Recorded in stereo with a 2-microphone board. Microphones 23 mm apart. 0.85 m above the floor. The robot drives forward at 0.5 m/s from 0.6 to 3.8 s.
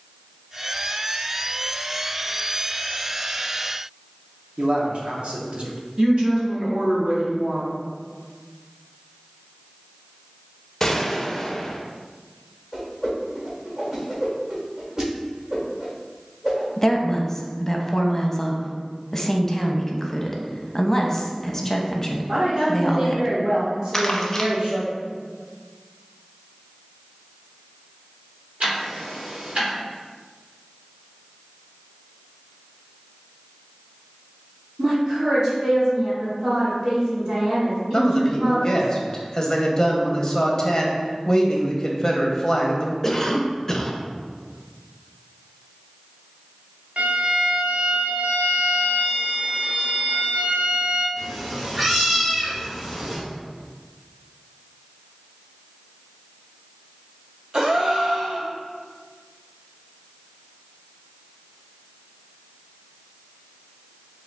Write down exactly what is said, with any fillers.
You lounge opposite the district. You just want to order what you want. There it was, about four miles off. The same town, we concluded. Unless, as Jeff ventured, my gun they all did had. Very well, considering it's very short. My courage fails me at the thought of facing Diana's injured Some of the people mother. Gasped, as they had done when they saw Tad waving the Confederate flag at them.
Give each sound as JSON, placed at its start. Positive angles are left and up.
{"t": 4.6, "sound": "a man speaking", "side_deg": -60, "distance_m": 0.8}
{"t": 6.0, "sound": "a woman speaking", "side_deg": -50, "distance_m": 1.6}
{"t": 10.8, "sound": "a gunshot", "side_deg": 20, "distance_m": 0.5}
{"t": 12.7, "sound": "a whoosh", "side_deg": -35, "distance_m": 1.2}
{"t": 16.8, "sound": "a woman speaking", "side_deg": 20, "distance_m": 0.6}
{"t": 22.3, "sound": "a woman speaking", "side_deg": -45, "distance_m": 0.8}
{"t": 23.9, "sound": "crumpling", "side_deg": 20, "distance_m": 0.7}
{"t": 28.6, "sound": "ticking", "side_deg": -80, "distance_m": 1.5}
{"t": 34.8, "sound": "a woman speaking", "side_deg": -25, "distance_m": 1.6}
{"t": 37.9, "sound": "a man speaking", "side_deg": 25, "distance_m": 0.7}
{"t": 43.0, "sound": "a cough", "side_deg": 20, "distance_m": 0.5}
{"t": 47.0, "sound": "a violin", "side_deg": -80, "distance_m": 0.5}
{"t": 51.2, "sound": "a cat meowing", "side_deg": -15, "distance_m": 1.9}
{"t": 57.5, "sound": "a gasp", "side_deg": -40, "distance_m": 0.9}